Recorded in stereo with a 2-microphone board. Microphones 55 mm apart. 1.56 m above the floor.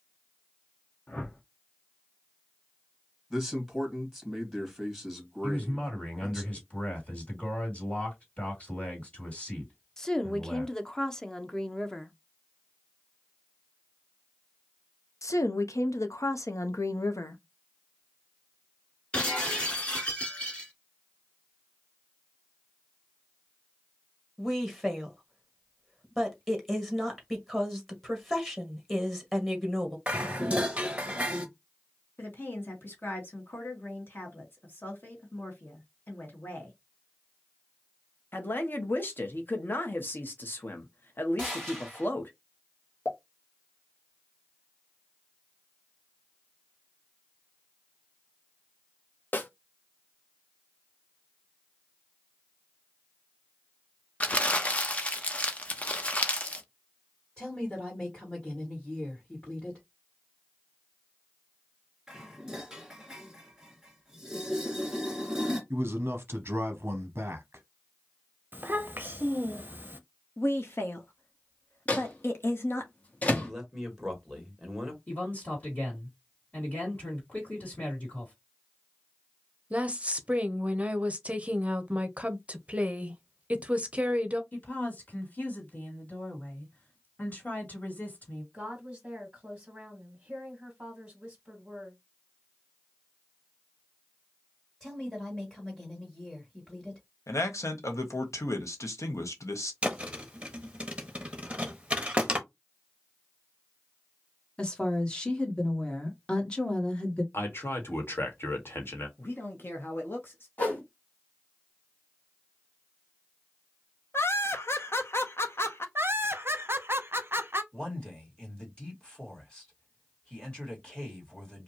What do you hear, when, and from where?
1.1 s a whoosh: 35° left (ahead or behind), 1.3 m
3.3 s a man speaking: centre (ahead or behind), 2 m
5.4 s a man speaking: 25° left (ahead or behind), 2.5 m
10.0 s a woman speaking: 10° left (ahead or behind), 0.7 m
15.2 s a woman speaking: 75° left (ahead or behind), 0.7 m
19.1 s breaking glass: 20° left (ahead or behind), 1.6 m
24.4 s a woman speaking: centre (ahead or behind), 1.6 m
30.1 s dishes clattering: 20° right (ahead or behind), 1.0 m
32.2 s a woman speaking: 40° left (ahead or behind), 2 m
38.3 s a woman speaking: 40° left (ahead or behind), 0.9 m
41.4 s a gunshot: 5° left (ahead or behind), 2 m
43.0 s a pop: 55° left (ahead or behind), 1.2 m
49.3 s a snare drum: 40° left (ahead or behind), 0.7 m
54.2 s crumpling: 25° left (ahead or behind), 0.8 m
57.4 s a woman speaking: 20° left (ahead or behind), 2 m
62.1 s dishes clattering: 10° right (ahead or behind), 2 m
65.7 s a man speaking: 40° right (ahead or behind), 0.8 m
68.5 s a child speaking: 40° right (ahead or behind), 0.7 m
70.4 s a woman speaking: 50° left (ahead or behind), 1.0 m
71.9 s a microwave: 30° left (ahead or behind), 1.1 m
73.4 s a man speaking: centre (ahead or behind), 1.8 m
75.1 s a man speaking: 30° left (ahead or behind), 2.5 m
79.7 s a woman speaking: 25° right (ahead or behind), 0.7 m
84.5 s a woman speaking: 30° left (ahead or behind), 3 m
88.5 s a woman speaking: 10° right (ahead or behind), 1.9 m
94.8 s a woman speaking: 5° left (ahead or behind), 2.5 m
97.3 s a man speaking: 70° left (ahead or behind), 1.2 m
99.8 s a thud: 20° right (ahead or behind), 0.9 m
104.6 s a woman speaking: 20° left (ahead or behind), 1.3 m
107.3 s a man speaking: 45° left (ahead or behind), 1.5 m
109.2 s a man speaking: 40° left (ahead or behind), 0.7 m
110.6 s a whoosh: 30° left (ahead or behind), 2.5 m
114.1 s laughter: 50° left (ahead or behind), 0.9 m
116.0 s laughter: 45° right (ahead or behind), 0.8 m
117.7 s a man speaking: 15° left (ahead or behind), 2 m